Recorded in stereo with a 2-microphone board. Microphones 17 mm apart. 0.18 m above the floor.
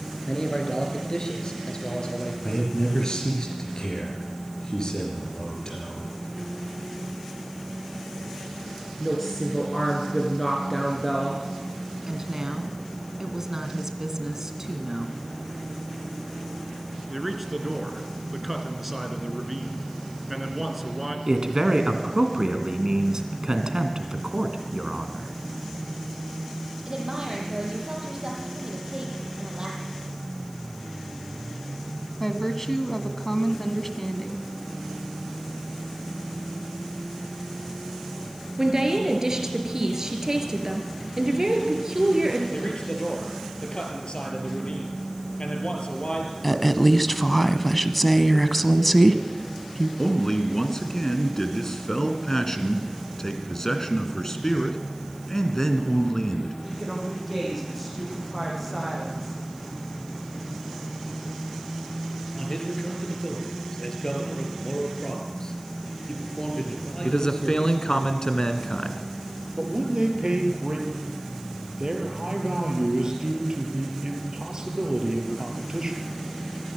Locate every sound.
0.2 s a man speaking: 35° left (ahead or behind), 3.5 m; by 2.3 s 55° left (ahead or behind), 4 m
2.4 s a man speaking: 45° left (ahead or behind), 4 m
9.0 s a woman speaking: 10° left (ahead or behind), 2 m
12.1 s a woman speaking: 30° right (ahead or behind), 1.9 m
17.1 s a man speaking: 10° right (ahead or behind), 2.5 m
21.3 s a man speaking: 45° right (ahead or behind), 2 m
26.9 s a woman speaking: 45° right (ahead or behind), 5 m
32.2 s a woman speaking: 15° left (ahead or behind), 1.3 m
38.6 s a woman speaking: 30° right (ahead or behind), 3.5 m
42.5 s a man speaking: 70° left (ahead or behind), 4 m
46.4 s a woman speaking: 5° left (ahead or behind), 1.0 m
50.0 s a man speaking: 25° left (ahead or behind), 2 m
56.6 s a woman speaking: 5° left (ahead or behind), 7 m
62.4 s a man speaking: 40° left (ahead or behind), 3 m
67.0 s a man speaking: 45° left (ahead or behind), 1.6 m
69.6 s a man speaking: 40° right (ahead or behind), 3.5 m